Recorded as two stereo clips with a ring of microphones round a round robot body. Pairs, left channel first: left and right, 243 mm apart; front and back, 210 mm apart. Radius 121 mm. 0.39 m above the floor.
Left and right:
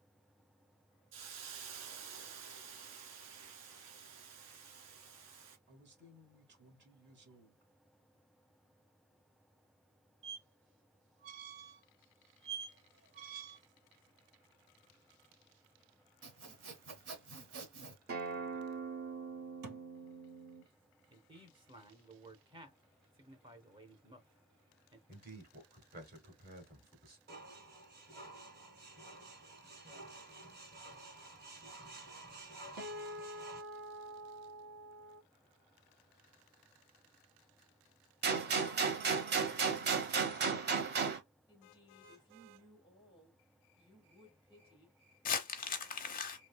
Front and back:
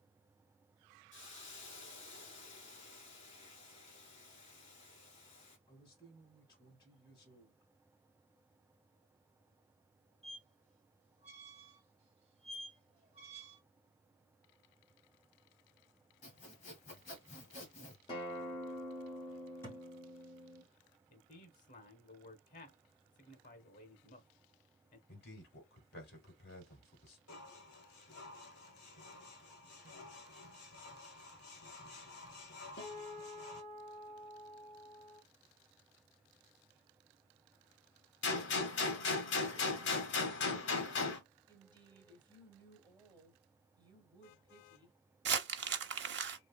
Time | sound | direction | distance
1.1 | a hiss | 65° right | 1.0 m
5.7 | a man speaking | 65° right | 1.5 m
10.2 | a squeak | 120° right | 0.8 m
16.2 | sawing | 60° right | 1.7 m
18.1 | a guitar | 60° right | 1.8 m
19.6 | a thud | 80° right | 2 m
21.1 | a man speaking | 30° right | 1.0 m
25.1 | a man speaking | 45° right | 1.7 m
27.3 | dishes clattering | 40° right | 1.6 m
32.8 | a guitar | 65° right | 1.4 m
38.2 | a gunshot | 40° right | 0.9 m
41.5 | a woman speaking | 135° left | 1.5 m
45.2 | crumpling | 145° left | 0.7 m